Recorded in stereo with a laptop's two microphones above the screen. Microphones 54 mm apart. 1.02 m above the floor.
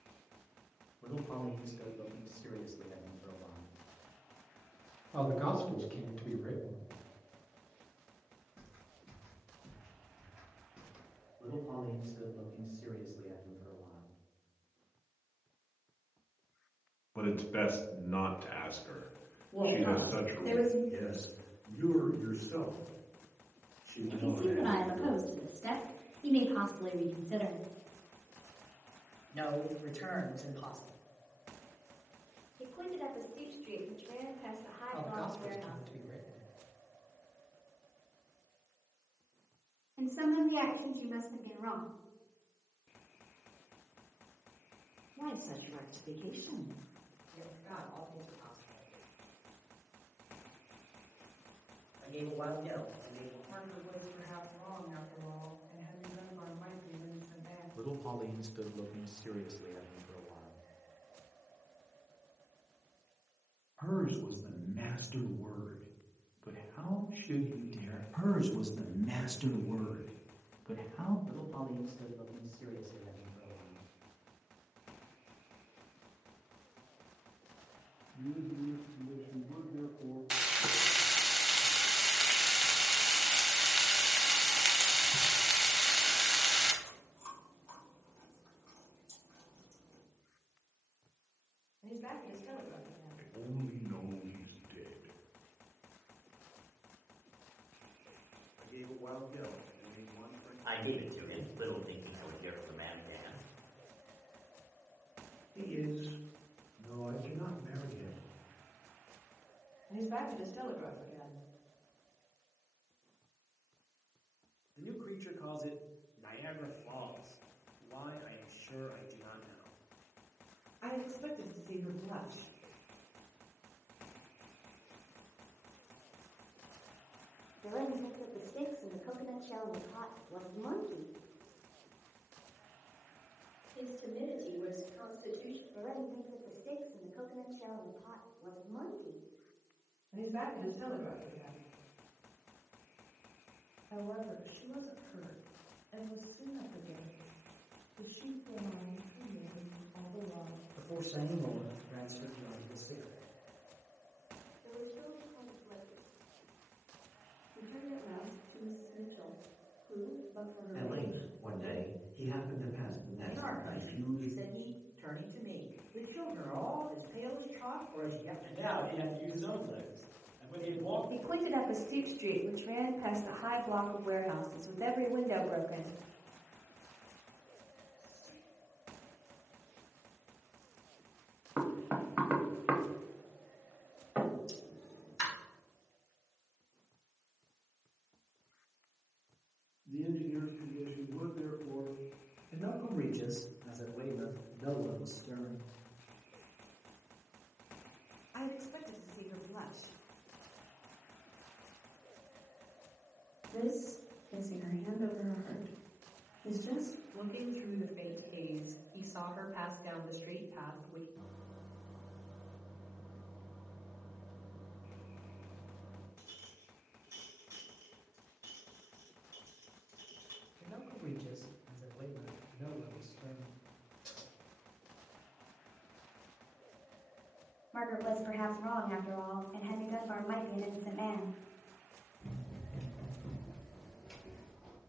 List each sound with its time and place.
1.0 s a man speaking: 35° left (ahead or behind), 0.8 m
5.1 s a man speaking: 20° left (ahead or behind), 0.6 m
8.6 s footsteps: 15° left (ahead or behind), 1.6 m; by 11.1 s 20° right (ahead or behind), 1.0 m
11.4 s a man speaking: 25° right (ahead or behind), 1.1 m
17.1 s a man speaking: 35° left (ahead or behind), 0.5 m
19.5 s a woman speaking: 30° left (ahead or behind), 1.5 m
20.9 s a man speaking: 50° left (ahead or behind), 1.4 m
24.1 s a woman speaking: 15° left (ahead or behind), 0.9 m
29.3 s a man speaking: 45° left (ahead or behind), 1.2 m
32.6 s a woman speaking: centre (ahead or behind), 1.3 m
34.9 s a man speaking: 10° left (ahead or behind), 0.5 m
40.0 s a woman speaking: 70° right (ahead or behind), 0.7 m
45.2 s a woman speaking: 25° left (ahead or behind), 1.4 m
47.3 s a man speaking: 10° left (ahead or behind), 1.5 m
52.0 s a man speaking: 40° left (ahead or behind), 2.0 m
53.5 s a woman speaking: 30° left (ahead or behind), 1.3 m
57.8 s a man speaking: 15° right (ahead or behind), 0.5 m
63.8 s a man speaking: 25° left (ahead or behind), 0.6 m
68.1 s a man speaking: 10° left (ahead or behind), 0.8 m
71.2 s a man speaking: 35° left (ahead or behind), 1.5 m
78.1 s a man speaking: 15° left (ahead or behind), 0.9 m
80.3 s frying: 10° right (ahead or behind), 0.5 m
86.8 s chewing: 40° left (ahead or behind), 1.9 m
91.8 s a woman speaking: 45° left (ahead or behind), 0.9 m
93.2 s a man speaking: 35° right (ahead or behind), 0.5 m
98.6 s a man speaking: 55° left (ahead or behind), 0.8 m
100.6 s a man speaking: 80° right, 0.8 m
105.5 s a man speaking: centre (ahead or behind), 1.4 m
109.9 s a woman speaking: 5° right (ahead or behind), 1.9 m
114.8 s a man speaking: 75° left (ahead or behind), 0.6 m
120.8 s a woman speaking: 65° left (ahead or behind), 1.4 m
127.6 s a woman speaking: 40° left (ahead or behind), 0.6 m
133.8 s a woman speaking: 5° left (ahead or behind), 1.9 m
135.7 s a woman speaking: 5° right (ahead or behind), 1.6 m
140.1 s a woman speaking: 40° right (ahead or behind), 1.1 m
143.9 s a woman speaking: 45° left (ahead or behind), 0.9 m
150.8 s a man speaking: 50° right (ahead or behind), 0.7 m
154.6 s a woman speaking: 55° right (ahead or behind), 1.0 m
157.6 s a woman speaking: 50° right (ahead or behind), 0.8 m
160.7 s a man speaking: 5° left (ahead or behind), 1.5 m
163.3 s a man speaking: 50° right (ahead or behind), 1.2 m
168.4 s a man speaking: 15° left (ahead or behind), 1.9 m
171.1 s a woman speaking: 70° right (ahead or behind), 0.7 m
177.9 s whispering: 15° left (ahead or behind), 1.3 m
181.6 s knocking: 25° right (ahead or behind), 0.5 m
184.5 s a pop: 60° left (ahead or behind), 1.5 m
189.8 s a man speaking: 10° right (ahead or behind), 1.9 m
192.5 s a man speaking: 65° left (ahead or behind), 1.4 m
198.3 s a woman speaking: 70° left (ahead or behind), 0.5 m
203.5 s a woman speaking: 65° left (ahead or behind), 1.0 m
207.1 s a woman speaking: 50° right (ahead or behind), 0.9 m
211.2 s a microwave: 5° left (ahead or behind), 0.6 m
216.2 s a clink: 70° right (ahead or behind), 1.1 m
220.6 s a man speaking: 5° right (ahead or behind), 0.8 m
224.1 s scissors: 10° left (ahead or behind), 1.5 m
227.7 s a woman speaking: 35° left (ahead or behind), 0.9 m
232.2 s running footsteps: 15° left (ahead or behind), 1.2 m; by 234.8 s centre (ahead or behind), 1.1 m